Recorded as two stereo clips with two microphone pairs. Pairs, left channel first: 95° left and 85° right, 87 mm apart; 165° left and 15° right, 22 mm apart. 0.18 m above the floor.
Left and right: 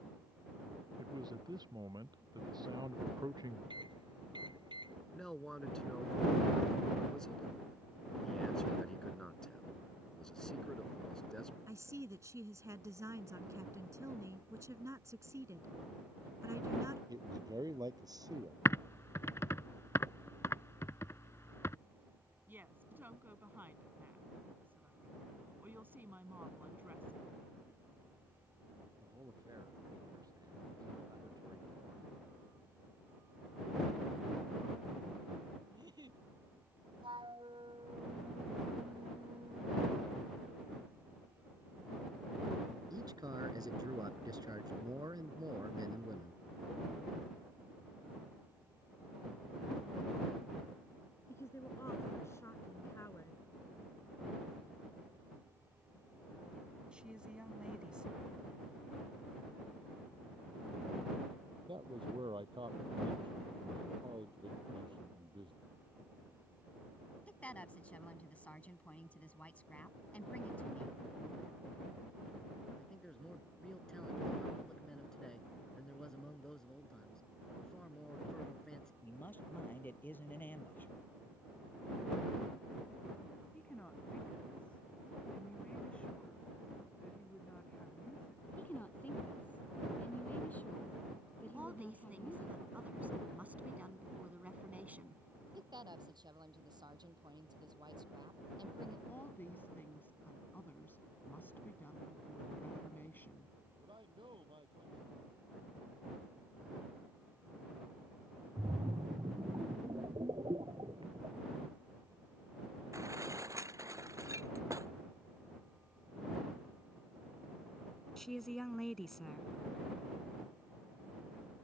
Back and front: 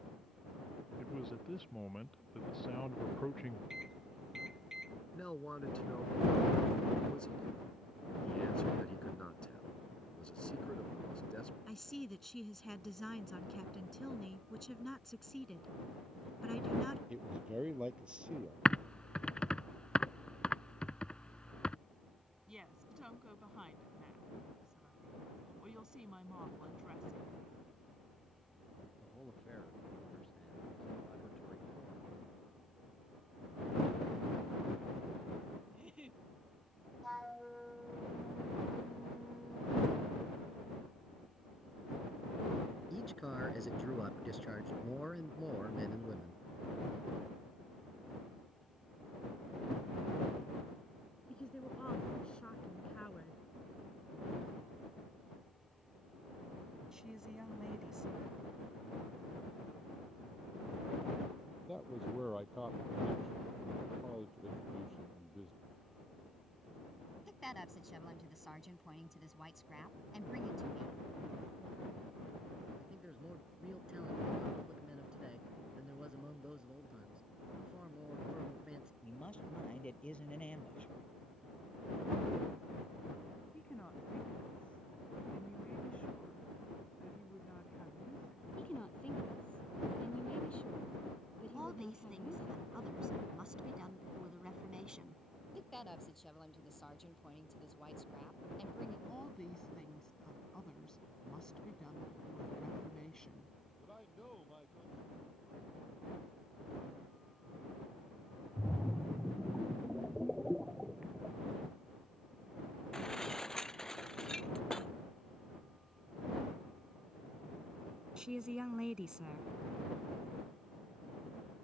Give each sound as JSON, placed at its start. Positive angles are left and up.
{"t": 1.0, "sound": "a man speaking", "azimuth_deg": -120}
{"t": 3.7, "sound": "a microwave", "azimuth_deg": -75}
{"t": 5.1, "sound": "a man speaking", "azimuth_deg": 180}
{"t": 11.7, "sound": "a woman speaking", "azimuth_deg": -125}
{"t": 17.1, "sound": "a man speaking", "azimuth_deg": -40}
{"t": 18.6, "sound": "typing on a keyboard", "azimuth_deg": 150}
{"t": 22.5, "sound": "a woman speaking", "azimuth_deg": -30}
{"t": 29.0, "sound": "a man speaking", "azimuth_deg": -125}
{"t": 35.7, "sound": "a giggle", "azimuth_deg": -45}
{"t": 37.0, "sound": "a flute", "azimuth_deg": -100}
{"t": 42.9, "sound": "a man speaking", "azimuth_deg": -110}
{"t": 51.3, "sound": "a woman speaking", "azimuth_deg": 145}
{"t": 56.9, "sound": "a woman speaking", "azimuth_deg": -15}
{"t": 61.7, "sound": "a man speaking", "azimuth_deg": -95}
{"t": 67.3, "sound": "a woman speaking", "azimuth_deg": 55}
{"t": 72.8, "sound": "a man speaking", "azimuth_deg": 15}
{"t": 79.0, "sound": "a man speaking", "azimuth_deg": 165}
{"t": 83.5, "sound": "a woman speaking", "azimuth_deg": 175}
{"t": 88.6, "sound": "a woman speaking", "azimuth_deg": 170}
{"t": 91.5, "sound": "a woman speaking", "azimuth_deg": -20}
{"t": 95.5, "sound": "a woman speaking", "azimuth_deg": -120}
{"t": 99.1, "sound": "a woman speaking", "azimuth_deg": 140}
{"t": 103.8, "sound": "a man speaking", "azimuth_deg": -100}
{"t": 108.6, "sound": "a splash", "azimuth_deg": -95}
{"t": 112.9, "sound": "dishes clattering", "azimuth_deg": -135}
{"t": 118.2, "sound": "a woman speaking", "azimuth_deg": 15}